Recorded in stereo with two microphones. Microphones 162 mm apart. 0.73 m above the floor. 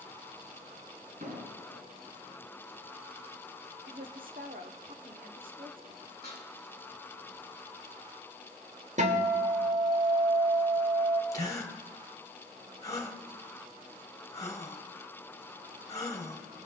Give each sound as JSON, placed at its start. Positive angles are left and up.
{"t": 1.2, "sound": "an explosion", "side_deg": -60, "distance_m": 2.0}
{"t": 3.9, "sound": "a woman speaking", "side_deg": -60, "distance_m": 1.5}
{"t": 6.2, "sound": "dishes clattering", "side_deg": -70, "distance_m": 5.5}
{"t": 9.0, "sound": "a guitar", "side_deg": -50, "distance_m": 1.9}
{"t": 11.3, "sound": "a gasp", "side_deg": 20, "distance_m": 1.8}